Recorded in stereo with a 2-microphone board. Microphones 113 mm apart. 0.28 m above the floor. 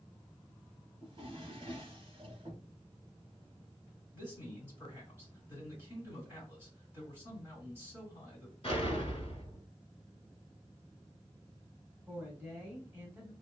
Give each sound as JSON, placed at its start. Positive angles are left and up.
{"t": 1.0, "sound": "a drawer", "side_deg": -45, "distance_m": 1.0}
{"t": 4.1, "sound": "a man speaking", "side_deg": -20, "distance_m": 1.9}
{"t": 8.6, "sound": "an explosion", "side_deg": 55, "distance_m": 0.9}
{"t": 12.1, "sound": "a woman speaking", "side_deg": -15, "distance_m": 1.4}